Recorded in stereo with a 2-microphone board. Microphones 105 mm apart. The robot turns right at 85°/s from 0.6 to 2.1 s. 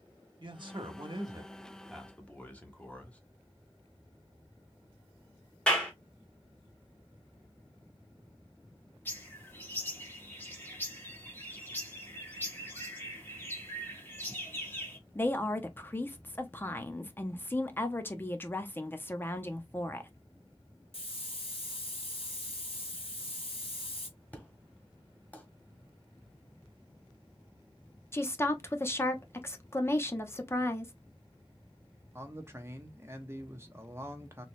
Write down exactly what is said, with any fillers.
Yes, sir, what is it? Asked the boys in chorus. They are the priests of pines and seem ever to be addressing the surrounding forest. She stopped with a sharp exclamation of surprise. On the train, Andy was a long time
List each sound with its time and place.
0.4 s a man speaking: 110° right, 1.0 m; by 3.2 s 15° left, 1.0 m
5.7 s a clap: 10° left (ahead or behind), 1.5 m
9.1 s a bird: 20° left (ahead or behind), 1.4 m
15.2 s a woman speaking: 20° left (ahead or behind), 0.6 m
20.9 s a hiss: 70° left (ahead or behind), 1.5 m
24.3 s an explosion: 15° left (ahead or behind), 1.6 m
28.1 s a woman speaking: 25° left (ahead or behind), 0.7 m
32.1 s a man speaking: 25° right (ahead or behind), 0.7 m